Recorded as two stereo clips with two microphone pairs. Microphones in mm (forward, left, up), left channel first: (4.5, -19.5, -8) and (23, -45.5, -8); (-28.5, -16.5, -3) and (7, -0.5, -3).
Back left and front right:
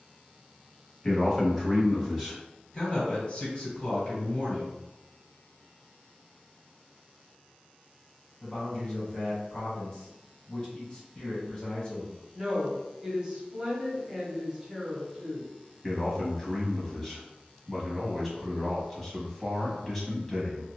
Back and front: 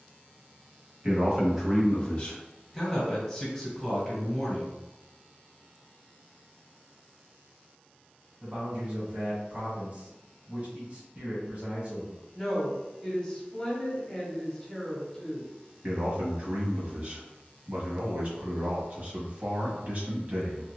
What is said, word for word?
He had often dreamed of this. Got up at six o'clock in the morning. The boundaries of that province which each spirit presides over. No, it is splendid and it is terrible too. He had often dreamed of this, but had always put it off to some far distant day.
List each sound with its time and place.
1.0 s a man speaking: 55° left, 1.1 m; by 2.4 s 130° right, 1.0 m
2.7 s a man speaking: 130° left, 1.6 m
8.4 s a man speaking: 70° left, 1.9 m
12.3 s a woman speaking: 90° right, 1.3 m
15.8 s a man speaking: 45° left, 1.2 m